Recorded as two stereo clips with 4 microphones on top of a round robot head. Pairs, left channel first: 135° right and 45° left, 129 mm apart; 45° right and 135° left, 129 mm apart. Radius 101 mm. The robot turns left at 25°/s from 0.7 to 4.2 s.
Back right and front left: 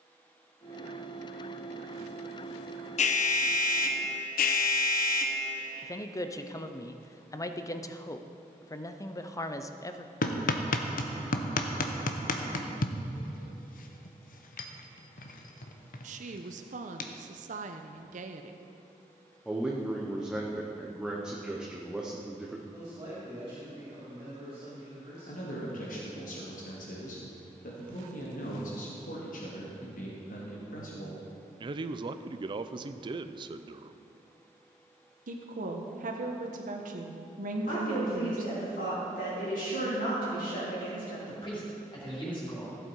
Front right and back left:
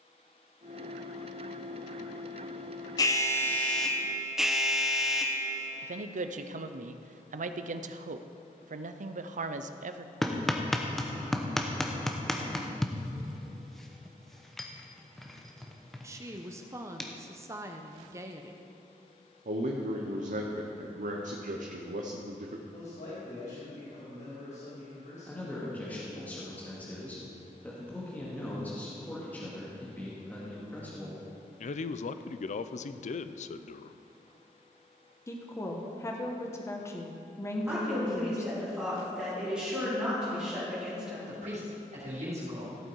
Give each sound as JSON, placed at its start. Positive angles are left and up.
{"t": 3.0, "sound": "an alarm", "azimuth_deg": -105, "distance_m": 0.7}
{"t": 5.8, "sound": "a man speaking", "azimuth_deg": 160, "distance_m": 0.6}
{"t": 10.2, "sound": "hammering", "azimuth_deg": -130, "distance_m": 0.9}
{"t": 16.0, "sound": "a woman speaking", "azimuth_deg": 70, "distance_m": 0.6}
{"t": 19.4, "sound": "a man speaking", "azimuth_deg": 125, "distance_m": 1.0}
{"t": 22.7, "sound": "a man speaking", "azimuth_deg": -15, "distance_m": 4.0}
{"t": 25.3, "sound": "a man speaking", "azimuth_deg": -120, "distance_m": 2.0}
{"t": 31.6, "sound": "a man speaking", "azimuth_deg": -10, "distance_m": 0.5}
{"t": 35.3, "sound": "a woman speaking", "azimuth_deg": 30, "distance_m": 1.3}
{"t": 37.7, "sound": "a woman speaking", "azimuth_deg": -140, "distance_m": 4.5}
{"t": 41.3, "sound": "a man speaking", "azimuth_deg": 170, "distance_m": 4.5}